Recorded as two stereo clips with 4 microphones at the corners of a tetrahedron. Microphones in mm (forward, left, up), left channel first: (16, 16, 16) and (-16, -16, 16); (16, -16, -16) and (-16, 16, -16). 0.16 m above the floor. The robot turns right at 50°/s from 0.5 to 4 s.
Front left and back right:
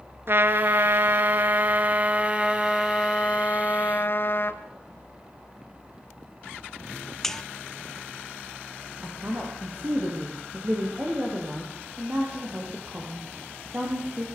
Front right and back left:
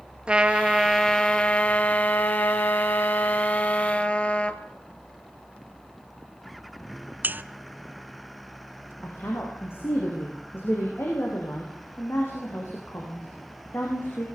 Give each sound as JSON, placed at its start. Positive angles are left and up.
{"t": 0.3, "sound": "a trumpet", "azimuth_deg": -160, "distance_m": 2.5}
{"t": 7.2, "sound": "a buzzer", "azimuth_deg": 125, "distance_m": 0.7}
{"t": 9.0, "sound": "a woman speaking", "azimuth_deg": -80, "distance_m": 7.0}